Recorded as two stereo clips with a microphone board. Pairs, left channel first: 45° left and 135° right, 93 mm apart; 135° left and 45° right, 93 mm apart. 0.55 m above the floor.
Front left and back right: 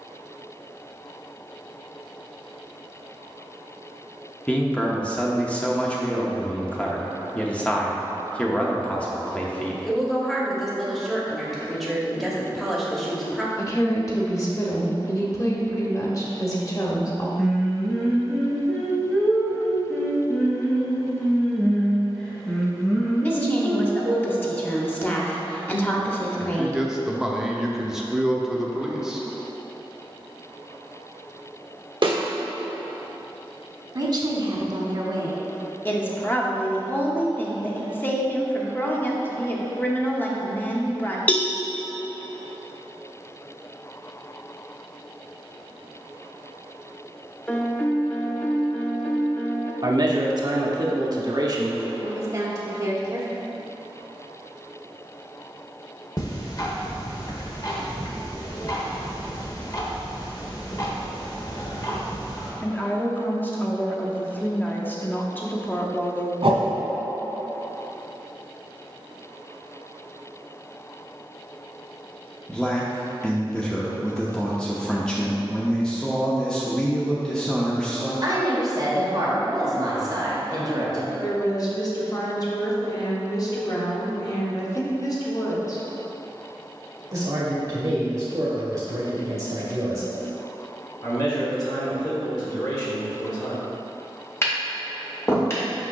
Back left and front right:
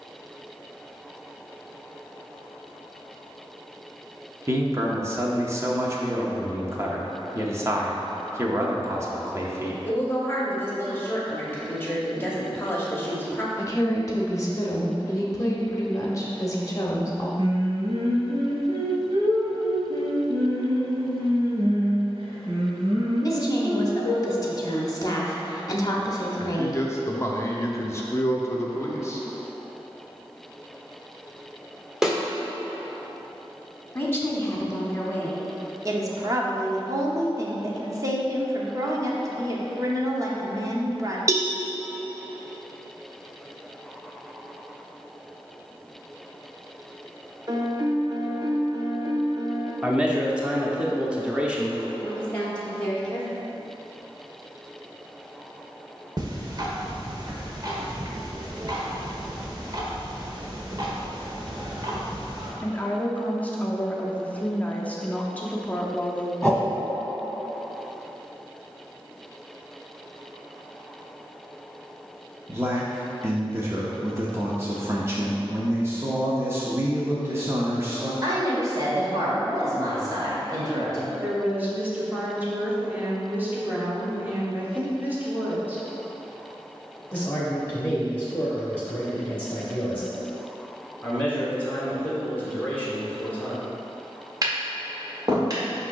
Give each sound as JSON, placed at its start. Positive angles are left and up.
{"t": 4.5, "sound": "a man speaking", "azimuth_deg": -20, "distance_m": 0.8}
{"t": 9.9, "sound": "a woman speaking", "azimuth_deg": 135, "distance_m": 1.1}
{"t": 13.6, "sound": "a woman speaking", "azimuth_deg": 90, "distance_m": 1.0}
{"t": 17.4, "sound": "singing", "azimuth_deg": -40, "distance_m": 1.2}
{"t": 23.2, "sound": "a woman speaking", "azimuth_deg": 110, "distance_m": 0.8}
{"t": 26.4, "sound": "a man speaking", "azimuth_deg": 145, "distance_m": 0.6}
{"t": 32.0, "sound": "a snare drum", "azimuth_deg": -130, "distance_m": 1.1}
{"t": 34.0, "sound": "a woman speaking", "azimuth_deg": -160, "distance_m": 1.1}
{"t": 35.9, "sound": "a woman speaking", "azimuth_deg": -15, "distance_m": 0.8}
{"t": 41.3, "sound": "a cowbell", "azimuth_deg": -20, "distance_m": 0.7}
{"t": 47.5, "sound": "a piano", "azimuth_deg": -25, "distance_m": 0.5}
{"t": 49.8, "sound": "a man speaking", "azimuth_deg": -120, "distance_m": 0.9}
{"t": 52.0, "sound": "a woman speaking", "azimuth_deg": -155, "distance_m": 0.8}
{"t": 56.2, "sound": "ticking", "azimuth_deg": 0, "distance_m": 1.0}
{"t": 62.6, "sound": "a woman speaking", "azimuth_deg": 85, "distance_m": 0.7}
{"t": 66.4, "sound": "a whoosh", "azimuth_deg": -145, "distance_m": 1.4}
{"t": 72.5, "sound": "a man speaking", "azimuth_deg": -25, "distance_m": 0.7}
{"t": 78.2, "sound": "a woman speaking", "azimuth_deg": -90, "distance_m": 1.7}
{"t": 81.2, "sound": "a woman speaking", "azimuth_deg": 20, "distance_m": 1.2}
{"t": 87.1, "sound": "a man speaking", "azimuth_deg": -160, "distance_m": 0.9}
{"t": 91.0, "sound": "a man speaking", "azimuth_deg": 70, "distance_m": 1.6}
{"t": 94.4, "sound": "tapping", "azimuth_deg": -10, "distance_m": 1.6}